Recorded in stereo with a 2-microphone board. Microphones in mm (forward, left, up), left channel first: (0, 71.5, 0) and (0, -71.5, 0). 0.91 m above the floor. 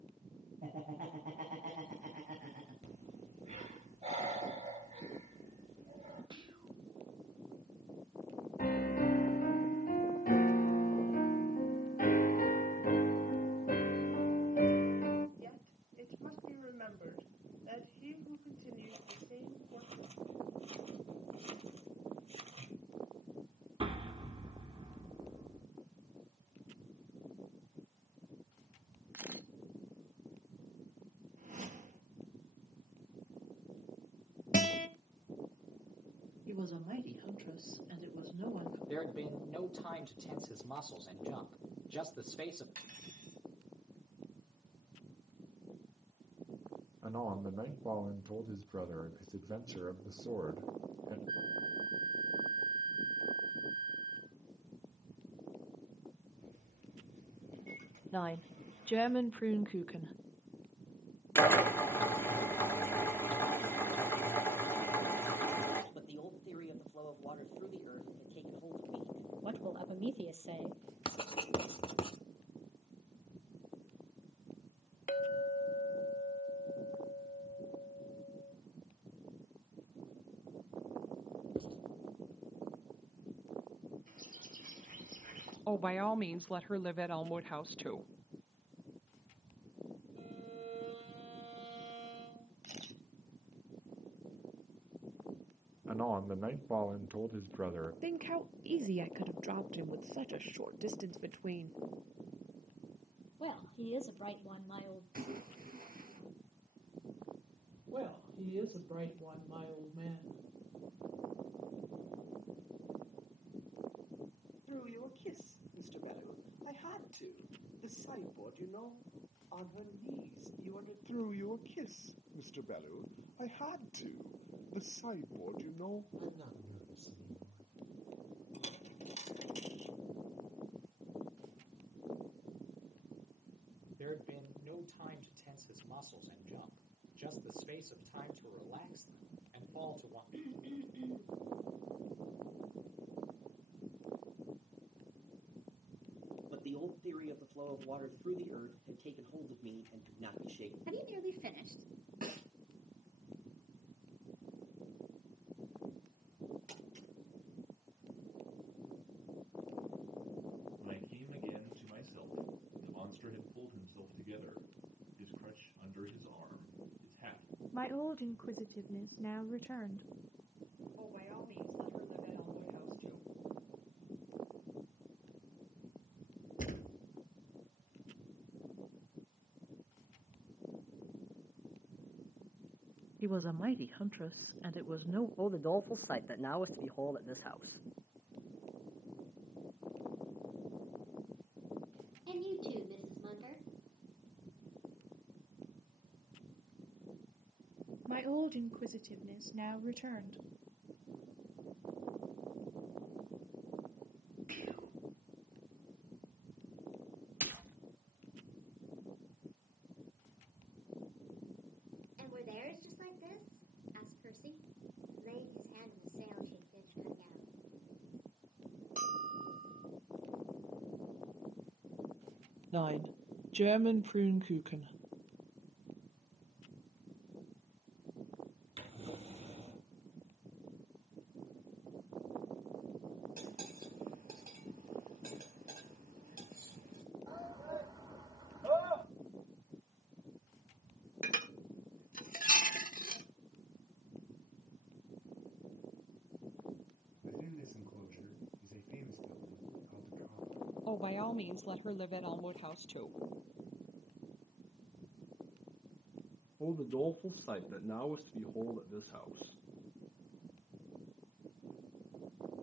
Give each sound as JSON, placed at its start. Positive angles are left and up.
{"t": 0.6, "sound": "laughter", "side_deg": -85, "distance_m": 5.5}
{"t": 2.8, "sound": "breathing", "side_deg": -50, "distance_m": 8.0}
{"t": 6.3, "sound": "whispering", "side_deg": -35, "distance_m": 2.5}
{"t": 8.6, "sound": "a piano", "side_deg": 80, "distance_m": 0.9}
{"t": 15.4, "sound": "a woman speaking", "side_deg": -70, "distance_m": 4.0}
{"t": 18.8, "sound": "scissors", "side_deg": -45, "distance_m": 1.9}
{"t": 23.8, "sound": "an explosion", "side_deg": -40, "distance_m": 3.5}
{"t": 29.1, "sound": "a camera shutter", "side_deg": -15, "distance_m": 0.7}
{"t": 31.4, "sound": "a whoosh", "side_deg": -65, "distance_m": 1.3}
{"t": 34.5, "sound": "a guitar", "side_deg": 70, "distance_m": 1.3}
{"t": 36.5, "sound": "a woman speaking", "side_deg": -75, "distance_m": 2.5}
{"t": 38.9, "sound": "a man speaking", "side_deg": 5, "distance_m": 2.0}
{"t": 42.8, "sound": "cutlery clinking", "side_deg": -85, "distance_m": 3.5}
{"t": 47.0, "sound": "a man speaking", "side_deg": -30, "distance_m": 1.4}
{"t": 51.3, "sound": "a flute", "side_deg": -35, "distance_m": 0.6}
{"t": 56.4, "sound": "a microwave", "side_deg": -65, "distance_m": 8.5}
{"t": 58.1, "sound": "a woman speaking", "side_deg": 10, "distance_m": 0.7}
{"t": 61.4, "sound": "a drill", "side_deg": 15, "distance_m": 2.0}
{"t": 65.9, "sound": "a man speaking", "side_deg": 45, "distance_m": 1.7}
{"t": 69.4, "sound": "a woman speaking", "side_deg": -45, "distance_m": 1.1}
{"t": 71.0, "sound": "writing", "side_deg": 40, "distance_m": 1.1}
{"t": 75.1, "sound": "a clink", "side_deg": 85, "distance_m": 0.7}
{"t": 81.5, "sound": "writing", "side_deg": -40, "distance_m": 0.7}
{"t": 84.1, "sound": "a bird", "side_deg": -75, "distance_m": 4.5}
{"t": 85.7, "sound": "a woman speaking", "side_deg": 10, "distance_m": 0.6}
{"t": 90.2, "sound": "a violin", "side_deg": -50, "distance_m": 5.0}
{"t": 92.6, "sound": "a camera shutter", "side_deg": 60, "distance_m": 1.2}
{"t": 95.9, "sound": "a man speaking", "side_deg": -10, "distance_m": 1.1}
{"t": 98.0, "sound": "a woman speaking", "side_deg": -60, "distance_m": 0.6}
{"t": 103.4, "sound": "a woman speaking", "side_deg": 45, "distance_m": 2.0}
{"t": 105.1, "sound": "a splash", "side_deg": -90, "distance_m": 5.0}
{"t": 107.9, "sound": "a woman speaking", "side_deg": -40, "distance_m": 3.0}
{"t": 114.7, "sound": "a man speaking", "side_deg": 55, "distance_m": 2.5}
{"t": 121.0, "sound": "a man speaking", "side_deg": 60, "distance_m": 0.8}
{"t": 126.2, "sound": "a man speaking", "side_deg": -45, "distance_m": 3.0}
{"t": 128.5, "sound": "a dropped coin", "side_deg": 55, "distance_m": 1.7}
{"t": 134.0, "sound": "a man speaking", "side_deg": -75, "distance_m": 3.0}
{"t": 140.3, "sound": "throat clearing", "side_deg": -85, "distance_m": 6.0}
{"t": 146.5, "sound": "a man speaking", "side_deg": -55, "distance_m": 1.8}
{"t": 150.9, "sound": "a woman speaking", "side_deg": -75, "distance_m": 1.8}
{"t": 152.2, "sound": "a snare drum", "side_deg": -80, "distance_m": 4.5}
{"t": 156.7, "sound": "crumpling", "side_deg": -60, "distance_m": 9.0}
{"t": 160.8, "sound": "a man speaking", "side_deg": -75, "distance_m": 6.5}
{"t": 167.7, "sound": "a woman speaking", "side_deg": 15, "distance_m": 0.6}
{"t": 171.0, "sound": "a woman speaking", "side_deg": -70, "distance_m": 4.5}
{"t": 176.6, "sound": "a thud", "side_deg": 70, "distance_m": 2.5}
{"t": 183.2, "sound": "a woman speaking", "side_deg": -10, "distance_m": 0.7}
{"t": 185.4, "sound": "a man speaking", "side_deg": 15, "distance_m": 0.5}
{"t": 192.3, "sound": "a woman speaking", "side_deg": -35, "distance_m": 2.5}
{"t": 198.1, "sound": "a woman speaking", "side_deg": -75, "distance_m": 1.3}
{"t": 204.5, "sound": "whispering", "side_deg": -75, "distance_m": 2.5}
{"t": 207.4, "sound": "a splash", "side_deg": -15, "distance_m": 1.5}
{"t": 212.2, "sound": "a woman speaking", "side_deg": -80, "distance_m": 3.5}
{"t": 219.0, "sound": "a bell", "side_deg": -65, "distance_m": 0.9}
{"t": 222.7, "sound": "a woman speaking", "side_deg": -55, "distance_m": 0.8}
{"t": 228.8, "sound": "a drawer", "side_deg": -45, "distance_m": 6.5}
{"t": 233.4, "sound": "cutlery clinking", "side_deg": -85, "distance_m": 4.0}
{"t": 237.3, "sound": "a shout", "side_deg": -30, "distance_m": 4.0}
{"t": 241.2, "sound": "dishes clattering", "side_deg": 80, "distance_m": 1.5}
{"t": 247.2, "sound": "a man speaking", "side_deg": -75, "distance_m": 5.5}
{"t": 250.9, "sound": "a woman speaking", "side_deg": 45, "distance_m": 0.6}
{"t": 256.6, "sound": "a man speaking", "side_deg": 15, "distance_m": 1.1}